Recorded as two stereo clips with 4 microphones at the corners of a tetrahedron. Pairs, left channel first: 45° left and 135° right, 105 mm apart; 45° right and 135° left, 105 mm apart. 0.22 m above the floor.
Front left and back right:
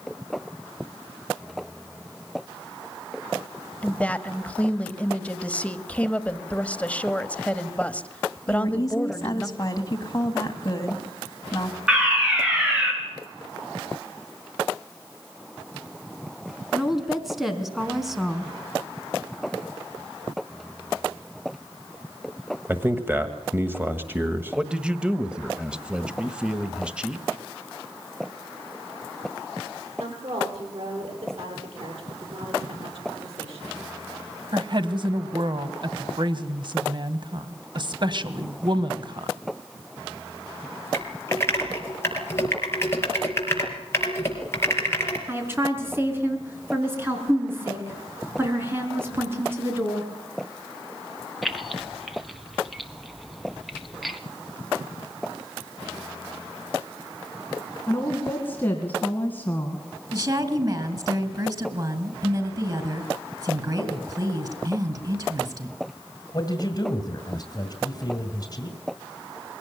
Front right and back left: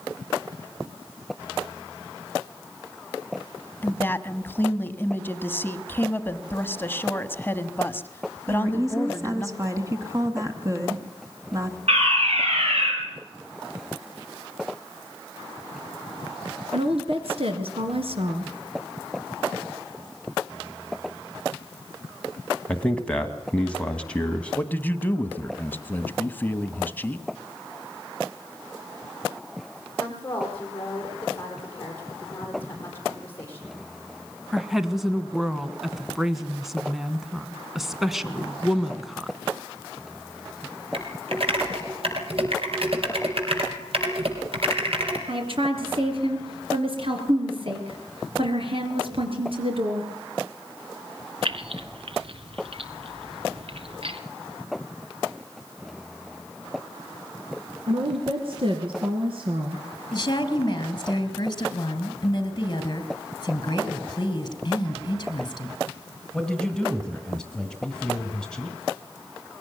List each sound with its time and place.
3.8 s a woman speaking: 10° right, 1.0 m
8.5 s a woman speaking: 90° left, 2.5 m
11.9 s a fire alarm: 145° left, 7 m
16.7 s a woman speaking: 140° left, 2.5 m
22.7 s a man speaking: 105° right, 1.2 m
24.6 s a man speaking: 70° right, 1.0 m
30.0 s a woman speaking: 115° right, 9 m
34.5 s a woman speaking: 140° right, 1.4 m
40.9 s typing on a keyboard: 110° left, 4.5 m
45.3 s a woman speaking: 160° left, 4 m
51.4 s keys jangling: 135° left, 1.5 m
57.9 s a woman speaking: 115° left, 2.5 m
60.1 s a woman speaking: 90° right, 3 m
66.3 s a man speaking: 35° left, 1.9 m